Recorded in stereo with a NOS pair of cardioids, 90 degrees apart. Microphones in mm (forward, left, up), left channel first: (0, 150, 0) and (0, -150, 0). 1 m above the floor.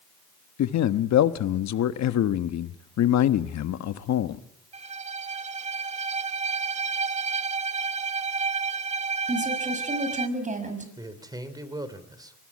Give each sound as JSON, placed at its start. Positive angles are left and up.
{"t": 0.6, "sound": "a man speaking", "azimuth_deg": 65, "distance_m": 1.3}
{"t": 4.7, "sound": "a violin", "azimuth_deg": -25, "distance_m": 1.3}
{"t": 9.3, "sound": "a woman speaking", "azimuth_deg": -25, "distance_m": 6.0}
{"t": 11.0, "sound": "a man speaking", "azimuth_deg": -10, "distance_m": 3.5}